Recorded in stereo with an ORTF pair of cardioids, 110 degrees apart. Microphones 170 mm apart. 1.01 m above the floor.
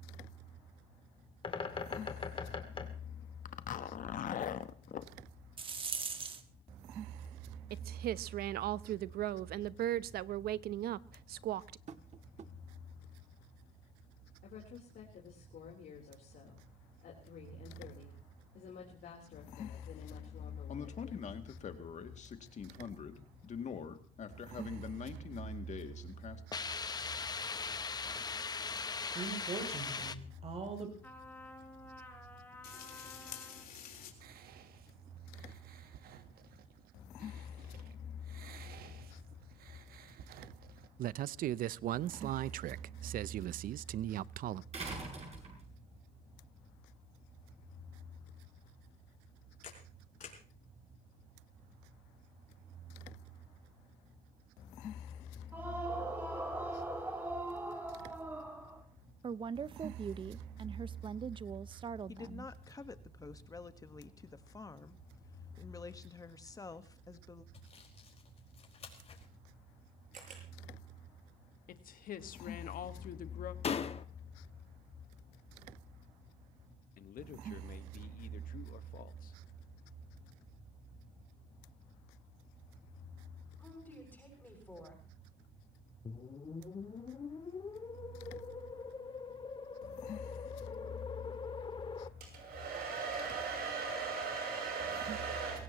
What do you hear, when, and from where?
1.4 s a bird: 30° left, 2.5 m
3.5 s a zipper: 50° left, 1.0 m
5.6 s a rattle: 30° right, 1.7 m
7.7 s a woman speaking: 65° right, 0.8 m
11.9 s tapping: 45° right, 1.3 m
14.4 s a woman speaking: 60° left, 3.5 m
20.7 s a man speaking: 45° left, 2.5 m
26.5 s a hiss: 25° left, 0.9 m
29.1 s a woman speaking: 40° right, 7 m
31.0 s a trumpet: 10° left, 3.5 m
32.6 s frying: 65° left, 4 m
34.2 s whispering: 65° right, 1.3 m
41.0 s a man speaking: 60° right, 0.6 m
44.7 s a door slam: 40° right, 9 m
49.6 s a camera shutter: 50° left, 5 m
55.5 s a scream: 15° right, 2 m
59.2 s a woman speaking: 30° right, 0.6 m
62.1 s a woman speaking: 20° left, 1.3 m
67.5 s sawing: 35° left, 5 m
70.1 s a camera shutter: 50° right, 7 m
71.7 s a woman speaking: 55° left, 1.6 m
73.6 s a door slam: 35° left, 1.1 m
77.0 s a man speaking: 60° left, 1.2 m
83.6 s a woman speaking: 10° left, 6.5 m
86.0 s a whoosh: 30° left, 1.3 m
92.2 s a hair dryer: 70° right, 6.5 m